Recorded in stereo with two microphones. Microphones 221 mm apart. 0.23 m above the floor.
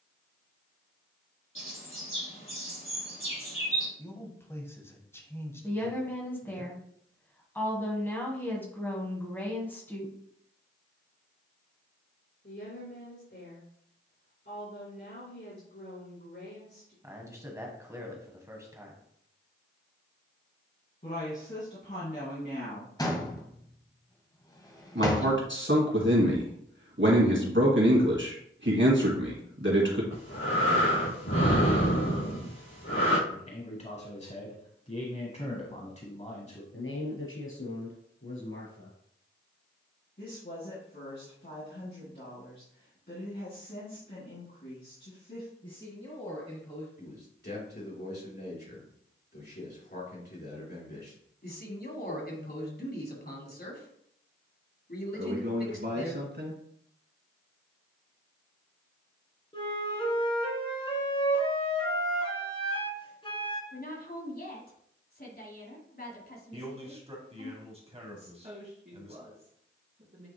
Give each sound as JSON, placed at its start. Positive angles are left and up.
{"t": 1.6, "sound": "a bird", "side_deg": 70, "distance_m": 4.0}
{"t": 4.0, "sound": "a man speaking", "side_deg": 10, "distance_m": 1.5}
{"t": 5.6, "sound": "a woman speaking", "side_deg": 10, "distance_m": 1.4}
{"t": 12.4, "sound": "a woman speaking", "side_deg": 55, "distance_m": 3.5}
{"t": 17.0, "sound": "a man speaking", "side_deg": -15, "distance_m": 1.2}
{"t": 21.0, "sound": "a woman speaking", "side_deg": 40, "distance_m": 2.5}
{"t": 23.0, "sound": "a door slam", "side_deg": 15, "distance_m": 1.2}
{"t": 24.9, "sound": "a man speaking", "side_deg": -60, "distance_m": 2.0}
{"t": 30.1, "sound": "breathing", "side_deg": 75, "distance_m": 4.0}
{"t": 33.3, "sound": "a man speaking", "side_deg": 30, "distance_m": 1.4}
{"t": 36.7, "sound": "a man speaking", "side_deg": 70, "distance_m": 3.5}
{"t": 40.2, "sound": "a woman speaking", "side_deg": 55, "distance_m": 3.0}
{"t": 45.6, "sound": "a man speaking", "side_deg": 25, "distance_m": 2.0}
{"t": 47.0, "sound": "a man speaking", "side_deg": 50, "distance_m": 3.5}
{"t": 51.4, "sound": "a man speaking", "side_deg": 45, "distance_m": 2.0}
{"t": 55.1, "sound": "a man speaking", "side_deg": -50, "distance_m": 2.5}
{"t": 59.5, "sound": "a flute", "side_deg": 20, "distance_m": 1.4}
{"t": 63.7, "sound": "a woman speaking", "side_deg": 45, "distance_m": 2.0}
{"t": 66.5, "sound": "a man speaking", "side_deg": -30, "distance_m": 1.7}
{"t": 68.2, "sound": "a woman speaking", "side_deg": -40, "distance_m": 2.5}